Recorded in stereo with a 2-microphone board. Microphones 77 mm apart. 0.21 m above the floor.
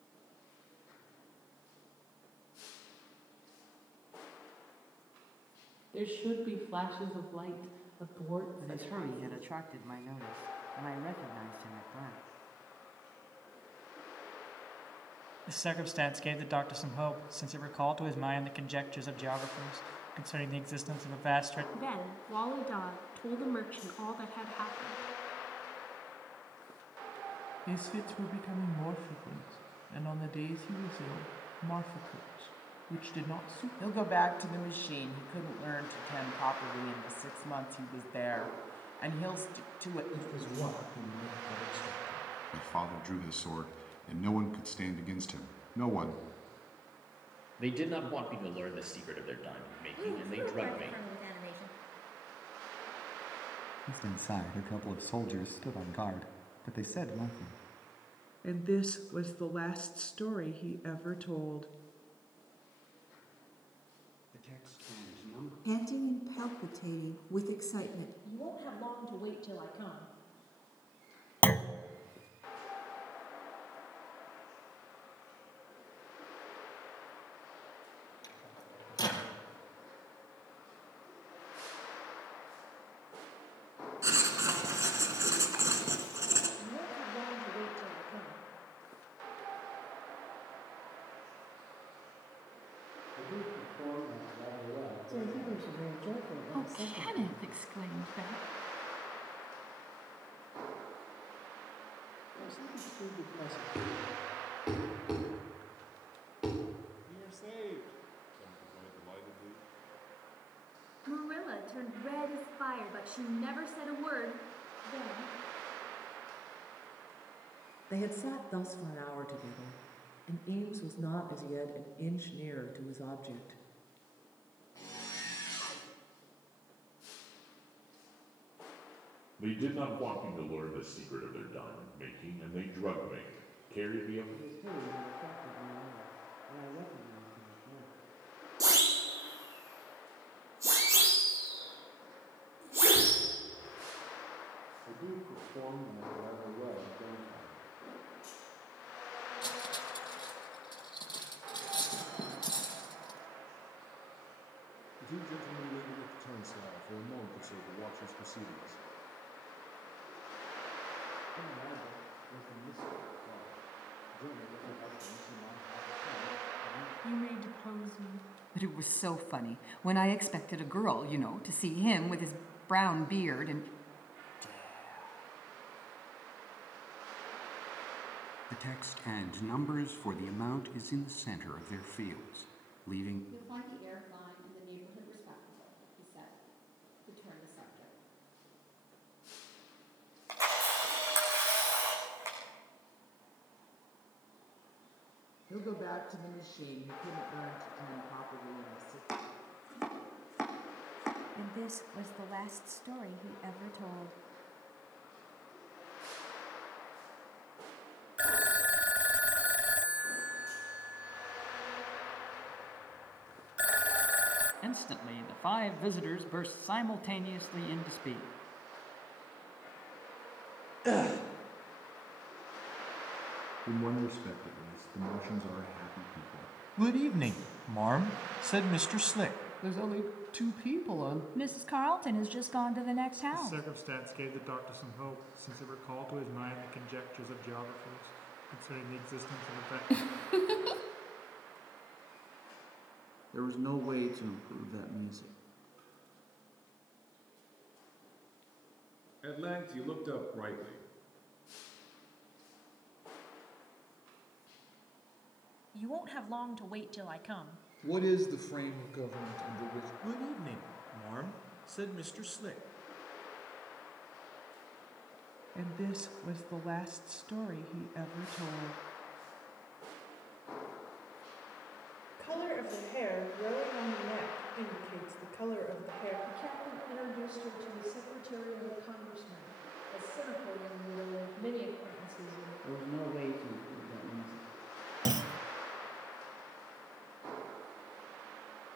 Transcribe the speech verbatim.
There should be flashes of light athwart the attorney had attracted my notice, and I recognized him at glance. This circumstance gave the doctor some hope, since it recalled to his mind the conjectures of geographers concerning the existence of a vast... Then Wali Dad told the merchant all that had happened. His fits were becoming more frequent, and on the days he was ill, Martha cooked, which did not suit him. He'll go back to the machine. He couldn't learn to tend properly in the six months he was there, and he'll stick to it. It was what he knew. My father drew his sword, and no one could stand against him. No one. They did not want me to learn the secret of their diamond making, and they drugged me. Just inside, a couple of soldiers stood on guard, but they said nothing. And this was the last story he ever told. The text and number. Panting and palpitating with excitement. You won't have long to wait till I come. Oh, Kenneth! Exclaimed Beth. You're saved. Marilla turned red as fire, but she never said a word. Then they had sat thus for an hour together, and Ames was not as yet an inch nearer to his object. They did not want me to learn the secret of their diamond making, and they drugged me, carried me up. His hair had attracted my eye, and I recognized him at once. I do perform that rather well, don't I? The two gentlemen waited at the turnstile for a moment or so to watch his proceedings. You may depose me. But it was so funny when I expected a girl, you know, to see him with his brown beard and... The text and numbers for the amount is in the center of their fields, leaving... You'll find the air fine and the neighborhood respectable, he said, to turn the subject. He'll go back to the machine. He couldn't learn to tend properly in the city. And this was the last story he ever told. Instantly, the five visitors burst simultaneously into speech. In one respect, at least, the Martians are happy people. Good evening, Marm, said Mister Slick. There's only two people on. Missus Carlton has just gone to the next house. The circumstance gave the doctor some hope, since it recalled to his mind the conjectures of geographers concerning the existence of effect. There was no way to improve that music. At length, you looked up brightly. You won't have long to wait till I come. What is the frame of government under which... Good evening, Marm, said Mister Slick. And this was the last story he ever told. Color of the hair growing on the neck indicates the color of the hair. The captain introduced her to the secretary of the congressman, a cynical young widow with many acquaintances. There was no way to improve that music.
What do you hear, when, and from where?
5.9 s a woman speaking: 20° right (ahead or behind), 7 m
8.6 s a man speaking: 20° right (ahead or behind), 1.5 m
15.5 s a man speaking: 5° right (ahead or behind), 1.4 m
21.7 s a woman speaking: 20° left (ahead or behind), 2 m
27.7 s a woman speaking: 20° left (ahead or behind), 1.5 m
33.8 s a woman speaking: 25° left (ahead or behind), 1.7 m
40.1 s a man speaking: 80° left, 5.5 m
42.5 s a man speaking: 15° left (ahead or behind), 2.0 m
47.6 s a man speaking: 10° right (ahead or behind), 4 m
50.0 s a woman speaking: 30° right (ahead or behind), 4 m
53.9 s a man speaking: 25° left (ahead or behind), 1.5 m
58.4 s a woman speaking: 15° left (ahead or behind), 1.9 m
64.3 s a man speaking: 5° right (ahead or behind), 5 m
65.7 s a woman speaking: 50° left (ahead or behind), 2 m
68.2 s a woman speaking: 55° left (ahead or behind), 8 m
71.4 s a clunk: 25° left (ahead or behind), 0.7 m
78.2 s a microwave: 60° left (ahead or behind), 4.5 m
84.0 s writing: 40° right (ahead or behind), 2.5 m
86.6 s a woman speaking: 35° right (ahead or behind), 4.5 m
93.2 s a man speaking: 35° right (ahead or behind), 8.5 m
95.1 s a woman speaking: centre (ahead or behind), 4 m
96.5 s a woman speaking: 15° right (ahead or behind), 1.4 m
102.4 s a man speaking: 70° left (ahead or behind), 6.5 m
103.8 s a thud: 5° right (ahead or behind), 10 m
107.1 s a man speaking: centre (ahead or behind), 5 m
111.1 s a woman speaking: 15° right (ahead or behind), 2.5 m
117.9 s a woman speaking: 35° left (ahead or behind), 3.5 m
124.8 s a zipper: 45° left (ahead or behind), 7.5 m
129.4 s a man speaking: 20° right (ahead or behind), 4.5 m
134.3 s a man speaking: 75° right (ahead or behind), 4 m
138.6 s a siren: 50° right (ahead or behind), 8 m; by 143.3 s 30° right (ahead or behind), 9 m
144.9 s a man speaking: 75° right (ahead or behind), 6 m
149.4 s cutlery clinking: 70° left (ahead or behind), 4.5 m
155.0 s a man speaking: 40° left (ahead or behind), 3.5 m
161.4 s a man speaking: 60° left (ahead or behind), 4 m
167.0 s a woman speaking: 20° left (ahead or behind), 1.9 m
168.6 s a woman speaking: 20° left (ahead or behind), 1.3 m
174.4 s whispering: 25° left (ahead or behind), 1.2 m
178.5 s a man speaking: 30° left (ahead or behind), 1.4 m
183.3 s a woman speaking: 70° right (ahead or behind), 6 m
190.3 s a camera shutter: 45° right (ahead or behind), 9.5 m
195.5 s a woman speaking: 55° left (ahead or behind), 2.5 m
199.1 s chopping: 5° right (ahead or behind), 5 m
201.3 s a woman speaking: 35° right (ahead or behind), 1.2 m
208.2 s a phone ringing: 20° right (ahead or behind), 0.5 m
214.6 s a man speaking: 20° left (ahead or behind), 1.2 m
220.8 s a gasp: 5° left (ahead or behind), 4.5 m
223.7 s a man speaking: 35° right (ahead or behind), 2 m
226.8 s a man speaking: 10° right (ahead or behind), 1.0 m
229.6 s a woman speaking: 20° right (ahead or behind), 1.2 m
231.3 s a woman speaking: 20° right (ahead or behind), 1.1 m
233.3 s a man speaking: 30° right (ahead or behind), 2 m
239.9 s a giggle: 20° left (ahead or behind), 1.2 m
243.3 s a man speaking: 55° right (ahead or behind), 2 m
249.2 s a man speaking: 15° right (ahead or behind), 3.5 m
255.7 s a woman speaking: centre (ahead or behind), 1.1 m
257.8 s a man speaking: 55° left (ahead or behind), 3.5 m
260.0 s a man speaking: centre (ahead or behind), 2.5 m
265.6 s a woman speaking: 15° right (ahead or behind), 1.1 m
272.2 s a woman speaking: 35° left (ahead or behind), 5.5 m
276.3 s a woman speaking: 15° right (ahead or behind), 9.5 m
282.6 s a man speaking: 15° right (ahead or behind), 4.5 m
285.1 s a clunk: 60° right (ahead or behind), 0.6 m